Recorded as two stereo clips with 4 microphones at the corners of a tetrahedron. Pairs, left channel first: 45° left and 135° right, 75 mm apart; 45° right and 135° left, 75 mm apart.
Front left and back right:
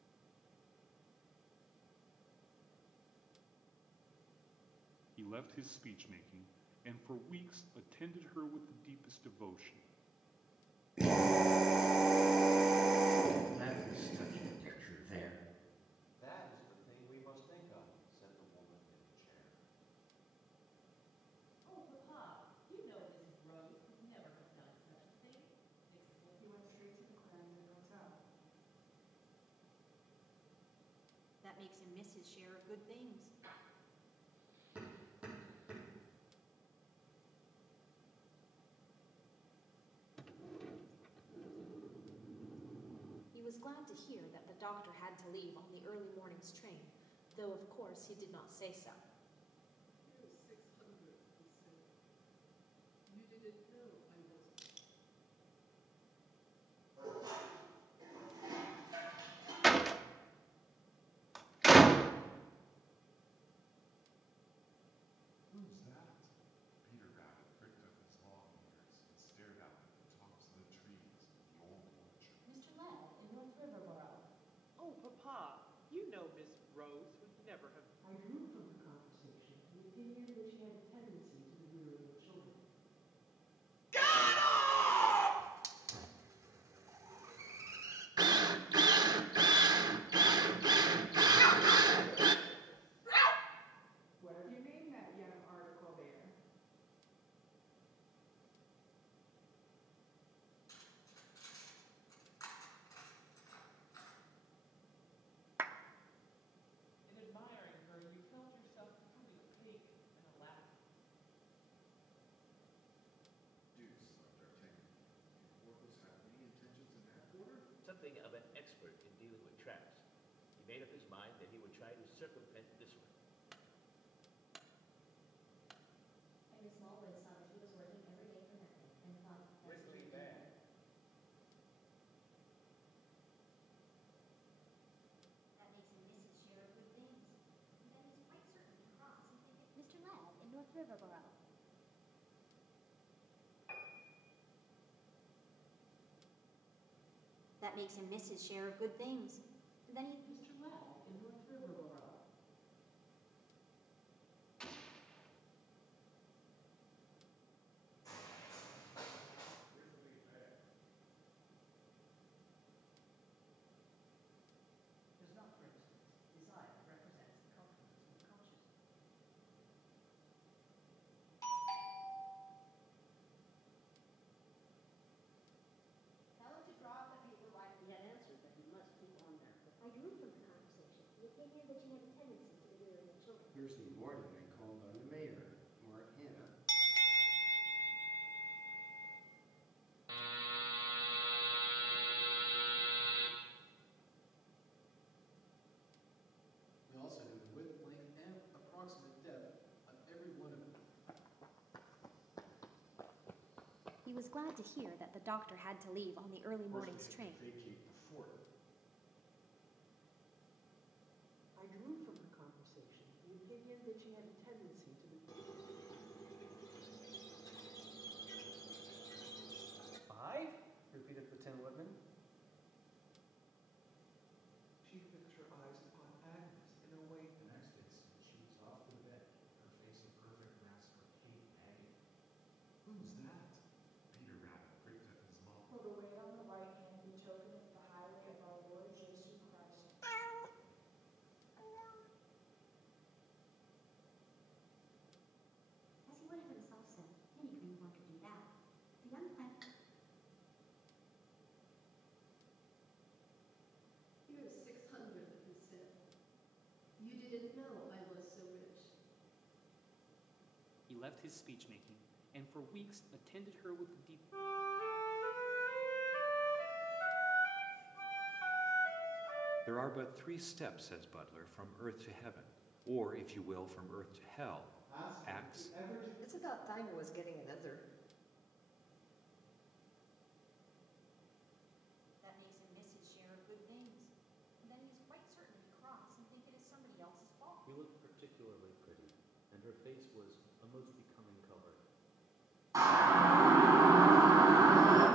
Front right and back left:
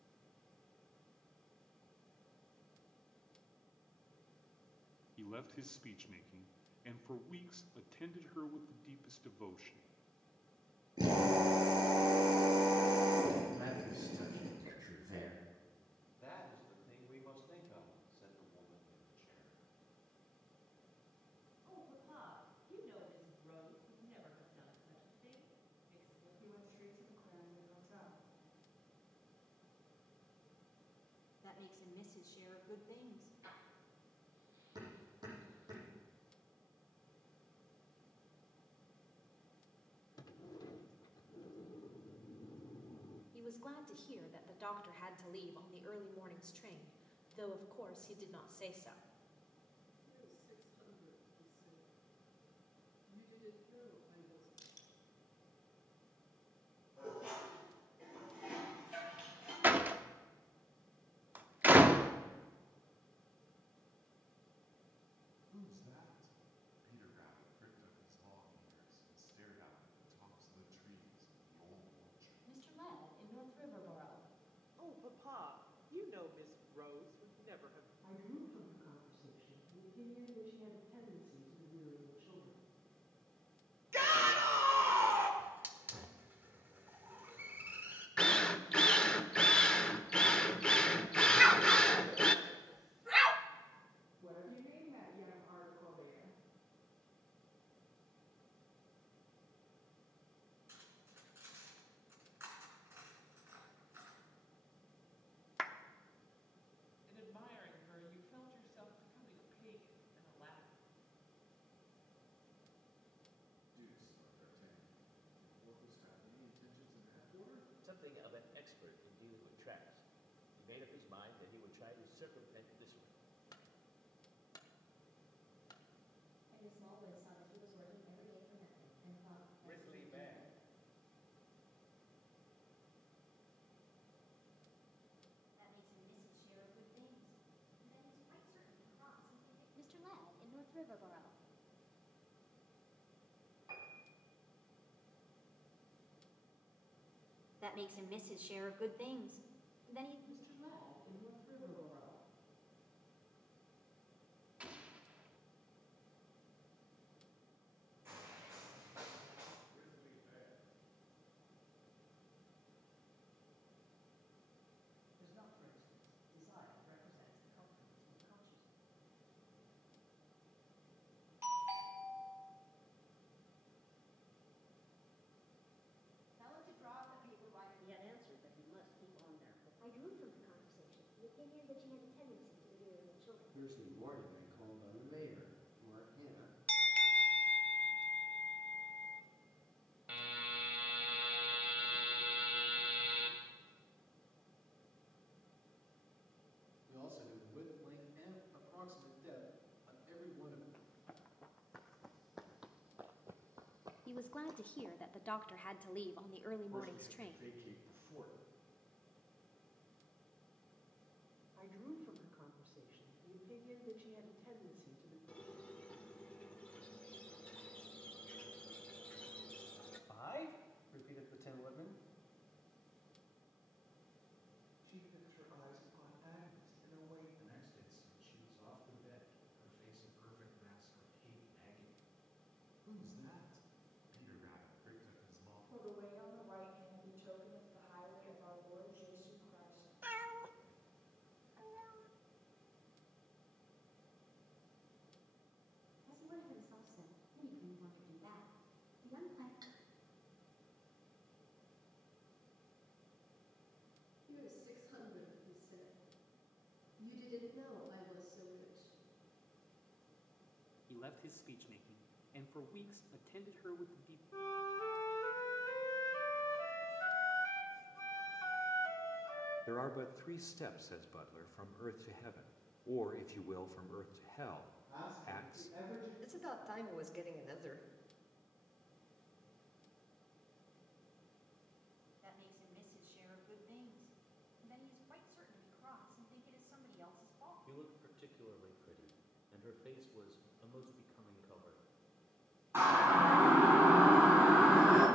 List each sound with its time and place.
5.2 s a man speaking: 105° right, 0.7 m
11.0 s a drill: 145° left, 4.5 m
13.5 s a man speaking: 155° left, 5 m
16.1 s a man speaking: 20° left, 3 m
21.6 s a woman speaking: 65° left, 4 m
26.4 s a woman speaking: 175° right, 6.5 m
31.4 s a woman speaking: 45° right, 1.4 m
33.4 s keys jangling: straight behind, 8.5 m
34.8 s hammering: 150° left, 7.5 m
40.2 s a sliding door: 40° right, 0.6 m
43.3 s a woman speaking: 30° left, 1.6 m
50.1 s a woman speaking: 100° left, 7 m
54.6 s crushing: 55° right, 1.8 m
57.0 s dishes clattering: 145° right, 6.5 m
59.6 s a door slam: 140° left, 0.6 m
65.5 s a man speaking: 100° left, 4 m
72.5 s a woman speaking: 140° right, 3.5 m
74.8 s a woman speaking: 155° left, 1.2 m
78.0 s a woman speaking: 160° right, 4 m
83.9 s a shout: 95° left, 2 m
85.4 s a hiss: 170° right, 1.0 m
88.2 s a drill: 120° right, 0.6 m
91.3 s an explosion: 55° left, 0.5 m
94.2 s a woman speaking: 125° left, 5 m
100.7 s cutlery clinking: 85° left, 3.5 m
105.6 s a clap: 135° right, 0.7 m
107.1 s a woman speaking: 40° left, 4 m
113.4 s a man speaking: 115° left, 8 m
117.8 s a man speaking: 115° left, 1.7 m
123.5 s a clunk: 45° right, 0.8 m
126.5 s a woman speaking: 120° left, 4 m
129.6 s a man speaking: 20° left, 3 m
135.6 s a woman speaking: straight behind, 6.5 m
139.8 s a woman speaking: 155° right, 1.2 m
143.7 s a piano: 105° left, 3 m
147.6 s a woman speaking: 160° right, 1.4 m
150.2 s a woman speaking: 95° left, 6.5 m
154.6 s an explosion: 105° left, 0.9 m
158.1 s footsteps: 80° left, 2 m
159.7 s a man speaking: 165° right, 7.5 m
165.2 s a man speaking: 155° left, 8 m
171.4 s a doorbell: 85° left, 5 m
176.4 s a woman speaking: 80° left, 4 m
177.8 s a woman speaking: 65° left, 1.6 m
179.8 s a woman speaking: 45° left, 2.5 m
183.5 s a man speaking: 150° left, 3.5 m
186.7 s a bell: 30° left, 0.9 m
190.1 s a buzzer: 155° right, 2 m
196.9 s a man speaking: 80° left, 4.5 m
200.7 s running footsteps: 25° left, 2 m; by 205.0 s 160° left, 1.4 m
204.1 s a woman speaking: 105° right, 0.7 m
206.7 s a man speaking: 85° left, 4 m
211.6 s a woman speaking: 160° right, 2.5 m
215.3 s a squeak: 25° left, 1.1 m
220.1 s a man speaking: 90° right, 2 m
224.8 s a woman speaking: 125° left, 2.5 m
227.4 s a man speaking: 140° right, 8 m
232.8 s a man speaking: 90° left, 6 m
235.7 s a woman speaking: 170° right, 7.5 m
240.0 s a cat meowing: 75° left, 0.5 m
246.1 s a woman speaking: 120° left, 5 m
249.6 s cutlery clinking: 140° left, 1.9 m
254.3 s a woman speaking: 110° left, 7.5 m
260.9 s a man speaking: 50° right, 1.0 m
264.3 s a flute: straight ahead, 2 m
269.7 s a man speaking: 45° right, 0.9 m
274.9 s a woman speaking: 175° left, 7.5 m
276.2 s a woman speaking: 50° left, 1.9 m
282.2 s a woman speaking: 165° right, 2.5 m
287.7 s a man speaking: 145° right, 1.2 m
292.7 s a siren: 170° right, 4.5 m; by 295.1 s 150° right, 4.5 m